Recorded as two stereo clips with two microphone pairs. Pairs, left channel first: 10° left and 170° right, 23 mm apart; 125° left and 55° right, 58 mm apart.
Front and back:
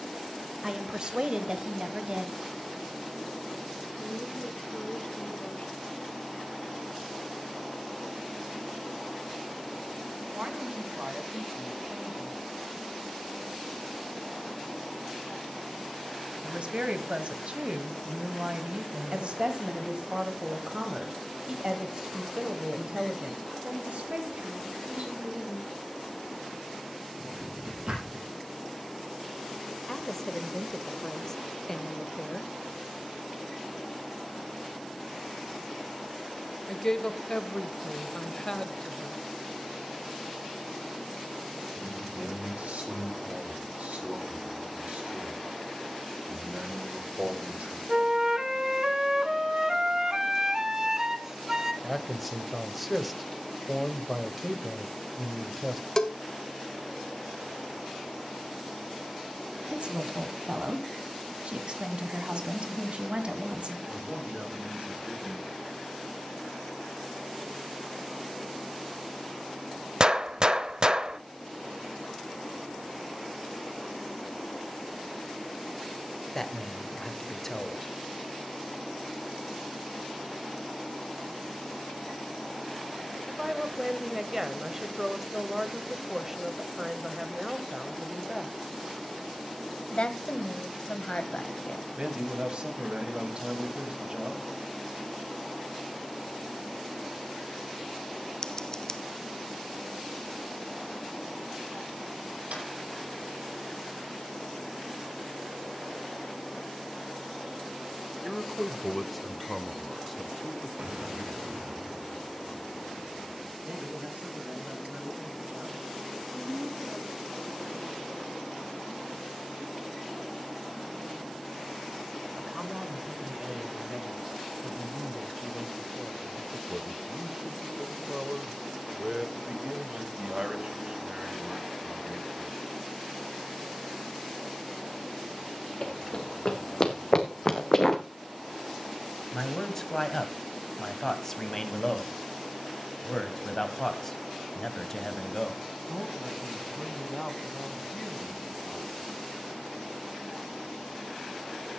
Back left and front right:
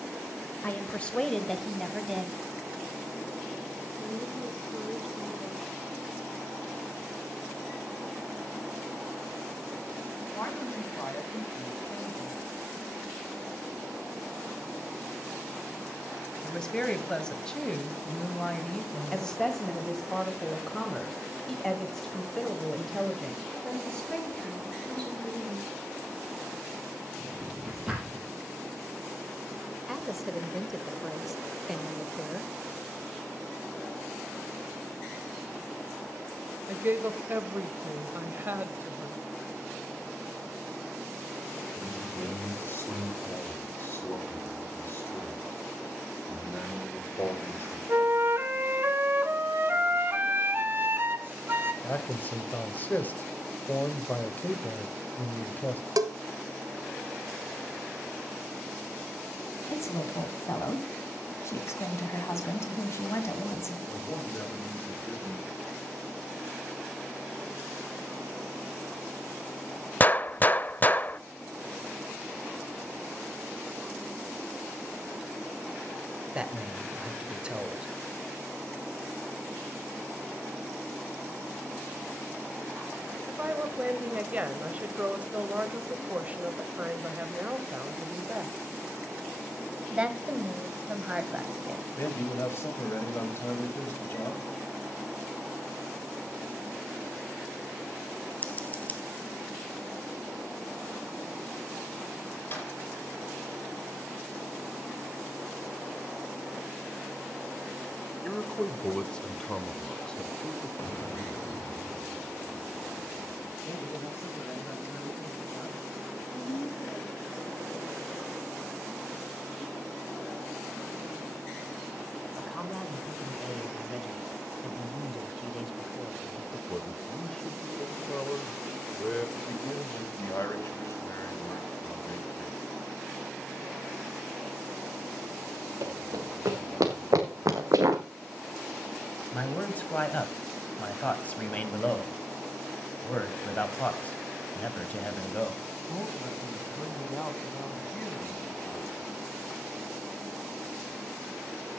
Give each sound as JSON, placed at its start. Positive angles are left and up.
{"t": 0.6, "sound": "a woman speaking", "azimuth_deg": 135, "distance_m": 1.2}
{"t": 4.0, "sound": "a woman speaking", "azimuth_deg": 35, "distance_m": 2.5}
{"t": 10.3, "sound": "a woman speaking", "azimuth_deg": 165, "distance_m": 3.0}
{"t": 16.4, "sound": "a woman speaking", "azimuth_deg": -160, "distance_m": 1.8}
{"t": 19.1, "sound": "a woman speaking", "azimuth_deg": -155, "distance_m": 1.7}
{"t": 23.6, "sound": "a woman speaking", "azimuth_deg": -160, "distance_m": 7.0}
{"t": 27.2, "sound": "a drawer", "azimuth_deg": -135, "distance_m": 6.0}
{"t": 29.9, "sound": "a woman speaking", "azimuth_deg": 25, "distance_m": 0.8}
{"t": 36.7, "sound": "a woman speaking", "azimuth_deg": -40, "distance_m": 1.1}
{"t": 41.8, "sound": "a man speaking", "azimuth_deg": 175, "distance_m": 10.0}
{"t": 47.9, "sound": "a flute", "azimuth_deg": -105, "distance_m": 1.1}
{"t": 51.8, "sound": "a man speaking", "azimuth_deg": 100, "distance_m": 1.4}
{"t": 56.0, "sound": "a bell", "azimuth_deg": -60, "distance_m": 1.0}
{"t": 59.7, "sound": "a woman speaking", "azimuth_deg": 155, "distance_m": 2.5}
{"t": 63.9, "sound": "a man speaking", "azimuth_deg": 180, "distance_m": 4.0}
{"t": 70.0, "sound": "a gunshot", "azimuth_deg": 160, "distance_m": 0.6}
{"t": 76.3, "sound": "a man speaking", "azimuth_deg": -35, "distance_m": 1.1}
{"t": 83.3, "sound": "a woman speaking", "azimuth_deg": -105, "distance_m": 1.4}
{"t": 89.9, "sound": "a woman speaking", "azimuth_deg": 10, "distance_m": 2.0}
{"t": 92.0, "sound": "a man speaking", "azimuth_deg": 150, "distance_m": 2.5}
{"t": 98.4, "sound": "scissors", "azimuth_deg": 70, "distance_m": 1.1}
{"t": 102.5, "sound": "a snare drum", "azimuth_deg": 175, "distance_m": 10.0}
{"t": 108.2, "sound": "a man speaking", "azimuth_deg": 90, "distance_m": 1.0}
{"t": 110.8, "sound": "an explosion", "azimuth_deg": 170, "distance_m": 6.0}
{"t": 113.6, "sound": "a man speaking", "azimuth_deg": 170, "distance_m": 3.5}
{"t": 116.3, "sound": "a woman speaking", "azimuth_deg": 120, "distance_m": 5.5}
{"t": 122.4, "sound": "a man speaking", "azimuth_deg": -150, "distance_m": 1.2}
{"t": 126.7, "sound": "a man speaking", "azimuth_deg": 180, "distance_m": 1.0}
{"t": 129.4, "sound": "a man speaking", "azimuth_deg": 145, "distance_m": 2.5}
{"t": 135.8, "sound": "running footsteps", "azimuth_deg": -45, "distance_m": 3.0}
{"t": 139.3, "sound": "a man speaking", "azimuth_deg": 75, "distance_m": 1.8}
{"t": 145.9, "sound": "a man speaking", "azimuth_deg": 65, "distance_m": 2.5}